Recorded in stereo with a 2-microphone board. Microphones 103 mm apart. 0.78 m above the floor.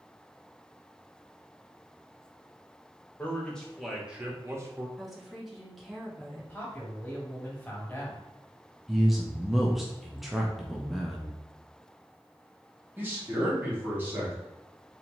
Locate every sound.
3.2 s a man speaking: 15° left (ahead or behind), 1.3 m; by 4.9 s 35° right (ahead or behind), 1.0 m
5.0 s a woman speaking: centre (ahead or behind), 1.4 m
6.5 s a man speaking: 15° left (ahead or behind), 1.5 m
8.9 s a man speaking: centre (ahead or behind), 0.6 m
13.0 s a man speaking: 20° right (ahead or behind), 1.7 m